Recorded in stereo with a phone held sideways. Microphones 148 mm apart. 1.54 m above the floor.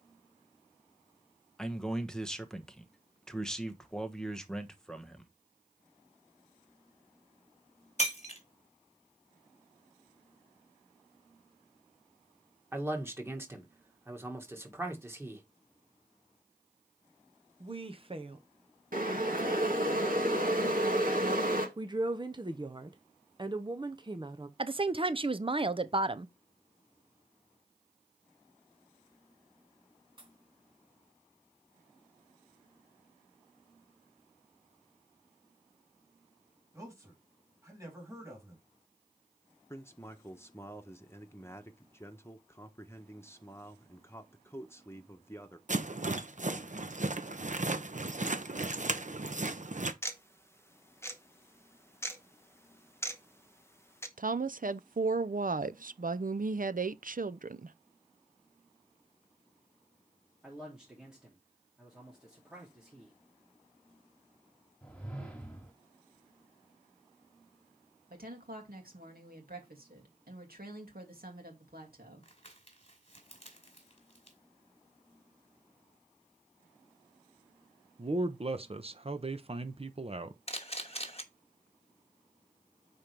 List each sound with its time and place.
1.6 s a man speaking: 5° left (ahead or behind), 1.1 m
8.0 s breaking glass: 50° left (ahead or behind), 1.9 m
12.7 s a man speaking: 15° right (ahead or behind), 1.7 m
17.6 s a woman speaking: 40° right (ahead or behind), 1.1 m
18.9 s boiling: 70° right (ahead or behind), 2 m
21.8 s a woman speaking: 30° right (ahead or behind), 0.7 m
24.6 s a woman speaking: 35° right (ahead or behind), 0.6 m
30.2 s a pop: 30° right (ahead or behind), 3 m
36.7 s a man speaking: 20° right (ahead or behind), 4 m
39.7 s a man speaking: 15° left (ahead or behind), 0.9 m
45.7 s a rattle: 55° right (ahead or behind), 0.8 m
50.0 s ticking: 20° left (ahead or behind), 0.9 m
54.2 s a woman speaking: 70° right (ahead or behind), 0.5 m
60.4 s a man speaking: 5° right (ahead or behind), 3 m
64.8 s a whoosh: 10° left (ahead or behind), 1.6 m
68.1 s a woman speaking: 85° right, 2.5 m
72.2 s crumpling: 45° left (ahead or behind), 2.5 m
78.0 s a man speaking: 40° right (ahead or behind), 0.8 m
80.5 s a camera shutter: 45° left (ahead or behind), 1.0 m